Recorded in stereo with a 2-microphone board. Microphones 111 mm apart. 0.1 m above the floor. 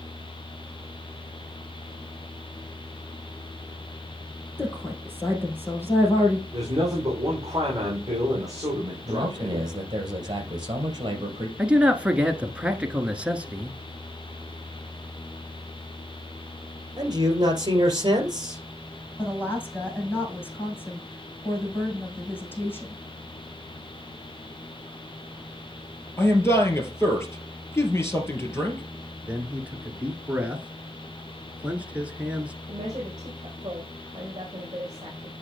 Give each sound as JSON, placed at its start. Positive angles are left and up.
{"t": 4.6, "sound": "a woman speaking", "side_deg": 20, "distance_m": 3.5}
{"t": 6.5, "sound": "a man speaking", "side_deg": -30, "distance_m": 4.5}
{"t": 9.1, "sound": "a man speaking", "side_deg": -40, "distance_m": 3.0}
{"t": 11.6, "sound": "a man speaking", "side_deg": -10, "distance_m": 1.1}
{"t": 17.0, "sound": "a man speaking", "side_deg": -40, "distance_m": 2.5}
{"t": 19.2, "sound": "a woman speaking", "side_deg": 20, "distance_m": 4.5}
{"t": 26.2, "sound": "a man speaking", "side_deg": 25, "distance_m": 2.5}
{"t": 29.2, "sound": "a man speaking", "side_deg": -15, "distance_m": 1.8}
{"t": 32.7, "sound": "a woman speaking", "side_deg": -40, "distance_m": 4.0}